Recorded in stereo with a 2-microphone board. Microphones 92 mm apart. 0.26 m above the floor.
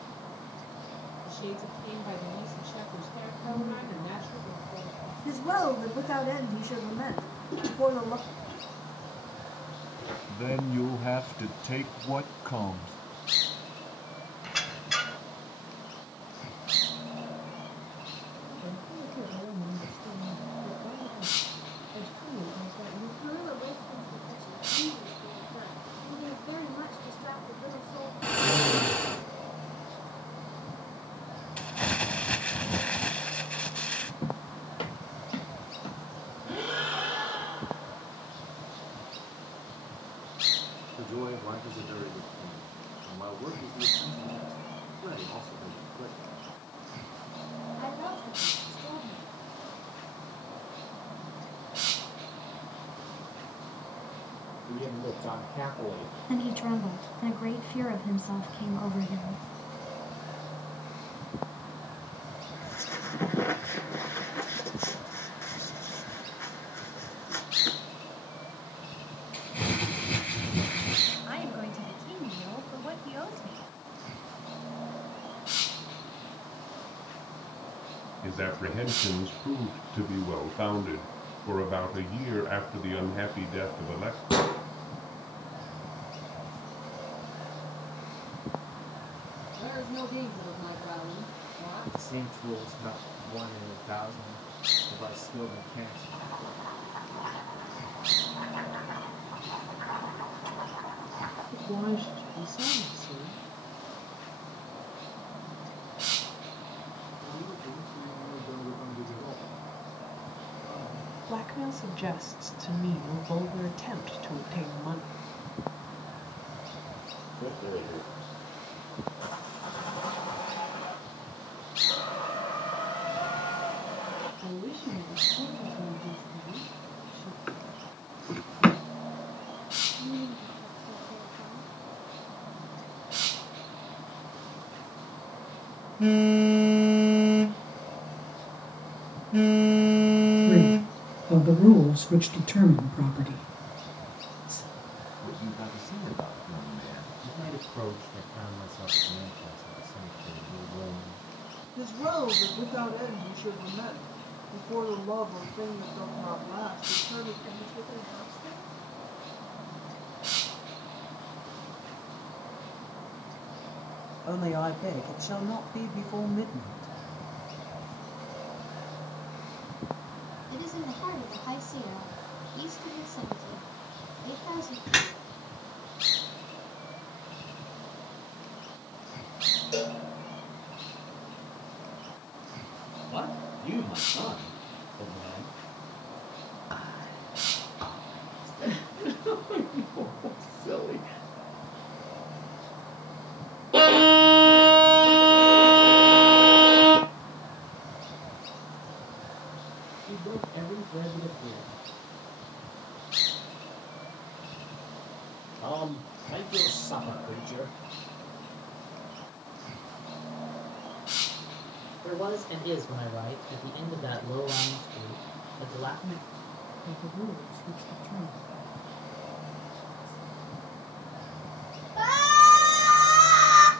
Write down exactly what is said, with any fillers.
The shades of Pain by Denise and Shepherd's Hair Caroline, a natural report. 'Tis well that without end he should lament, before the luck. Then you'll have to take what comes. The joy of life is a very good thing, and while work is the essential element, play also has its place. I love the place extraordinarily. Ian looked unhappily. Then he trembled, and a great fear of himself came over him. I am going to the king, Leo, for what he owes me. His apprehensions proved to be well-founded, for about a year after the unhappy death of Alexis, there is no danger of my drowning, what? With the same tools, not one in a thousand, of our skilled mechanics. But why should you be sorry, sir? I would don't see no doubt about it at all. I... Blackmail suggests to me a vulgar attempt to obtain money. Very good. I wish you hadn't spoken to me just then, she thought. You need not look so horrified. Three of the rules which determine property. What do you got to say about it, young man? As night approached, I found myself at the entrance of the cemetery where roam. 'Tis well that without end he should lament, before the love of thing that doth not last, eternal. Have you taken a house there? Only I beg it shall not be before midnight. It is in the heart of the High Sierra, east of Yosemite, eight thousand feet. What? You, my son? said the man. I will always... Oh, no, silly. He broke every thread that appeared. Come, take your supper, creature. There was, and is when I write, at the end of that low-lying street, a dilapidated... Three of the rules which determine property.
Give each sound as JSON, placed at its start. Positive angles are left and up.
{"t": 1.2, "sound": "a woman speaking", "side_deg": 45, "distance_m": 7.0}
{"t": 3.4, "sound": "a woman speaking", "side_deg": 30, "distance_m": 8.0}
{"t": 5.2, "sound": "a woman speaking", "side_deg": 30, "distance_m": 1.8}
{"t": 7.2, "sound": "dishes clattering", "side_deg": 60, "distance_m": 4.5}
{"t": 10.3, "sound": "a man speaking", "side_deg": 25, "distance_m": 1.1}
{"t": 14.4, "sound": "a squeak", "side_deg": -5, "distance_m": 0.8}
{"t": 18.4, "sound": "a woman speaking", "side_deg": -65, "distance_m": 3.5}
{"t": 23.2, "sound": "a woman speaking", "side_deg": 60, "distance_m": 2.5}
{"t": 28.2, "sound": "snoring", "side_deg": 15, "distance_m": 2.0}
{"t": 31.6, "sound": "crumpling", "side_deg": 15, "distance_m": 0.5}
{"t": 34.2, "sound": "footsteps", "side_deg": 85, "distance_m": 2.0}
{"t": 36.5, "sound": "breathing", "side_deg": -15, "distance_m": 2.5}
{"t": 41.0, "sound": "a man speaking", "side_deg": -55, "distance_m": 3.0}
{"t": 47.8, "sound": "a woman speaking", "side_deg": 30, "distance_m": 4.5}
{"t": 54.7, "sound": "a man speaking", "side_deg": 30, "distance_m": 6.5}
{"t": 56.3, "sound": "a woman speaking", "side_deg": 15, "distance_m": 1.7}
{"t": 62.5, "sound": "a squeak", "side_deg": 30, "distance_m": 1.1}
{"t": 69.3, "sound": "crumpling", "side_deg": 15, "distance_m": 6.0}
{"t": 71.3, "sound": "a woman speaking", "side_deg": -10, "distance_m": 1.7}
{"t": 78.2, "sound": "a man speaking", "side_deg": -10, "distance_m": 1.8}
{"t": 84.3, "sound": "an explosion", "side_deg": 65, "distance_m": 7.5}
{"t": 89.5, "sound": "a woman speaking", "side_deg": 70, "distance_m": 5.0}
{"t": 91.9, "sound": "a man speaking", "side_deg": -35, "distance_m": 2.5}
{"t": 96.1, "sound": "boiling", "side_deg": 55, "distance_m": 5.5}
{"t": 101.5, "sound": "a woman speaking", "side_deg": -55, "distance_m": 3.0}
{"t": 107.2, "sound": "a man speaking", "side_deg": 55, "distance_m": 2.0}
{"t": 111.3, "sound": "a woman speaking", "side_deg": -5, "distance_m": 1.9}
{"t": 117.4, "sound": "a rattle", "side_deg": 60, "distance_m": 4.0}
{"t": 119.2, "sound": "sawing", "side_deg": 60, "distance_m": 3.5}
{"t": 124.4, "sound": "a woman speaking", "side_deg": -25, "distance_m": 2.0}
{"t": 127.5, "sound": "a drawer", "side_deg": 10, "distance_m": 0.8}
{"t": 130.0, "sound": "a woman speaking", "side_deg": -60, "distance_m": 2.5}
{"t": 136.0, "sound": "a phone buzzing", "side_deg": -15, "distance_m": 0.9}
{"t": 140.5, "sound": "a man speaking", "side_deg": 15, "distance_m": 5.0}
{"t": 145.2, "sound": "a man speaking", "side_deg": 40, "distance_m": 2.0}
{"t": 147.2, "sound": "a man speaking", "side_deg": -10, "distance_m": 2.0}
{"t": 151.8, "sound": "a woman speaking", "side_deg": -55, "distance_m": 3.0}
{"t": 157.4, "sound": "a woman speaking", "side_deg": 10, "distance_m": 4.5}
{"t": 164.3, "sound": "a woman speaking", "side_deg": 35, "distance_m": 1.2}
{"t": 170.5, "sound": "a woman speaking", "side_deg": 45, "distance_m": 2.5}
{"t": 174.9, "sound": "dripping", "side_deg": 0, "distance_m": 2.5}
{"t": 179.7, "sound": "a cowbell", "side_deg": 40, "distance_m": 5.5}
{"t": 183.1, "sound": "a man speaking", "side_deg": 20, "distance_m": 6.0}
{"t": 186.7, "sound": "whispering", "side_deg": -45, "distance_m": 3.5}
{"t": 188.6, "sound": "a giggle", "side_deg": 30, "distance_m": 4.5}
{"t": 193.7, "sound": "a violin", "side_deg": -60, "distance_m": 1.4}
{"t": 200.1, "sound": "a man speaking", "side_deg": 40, "distance_m": 6.0}
{"t": 205.6, "sound": "a man speaking", "side_deg": 55, "distance_m": 6.5}
{"t": 212.0, "sound": "a man speaking", "side_deg": 30, "distance_m": 8.5}
{"t": 216.0, "sound": "a man speaking", "side_deg": 20, "distance_m": 4.5}
{"t": 222.0, "sound": "a shout", "side_deg": 45, "distance_m": 6.5}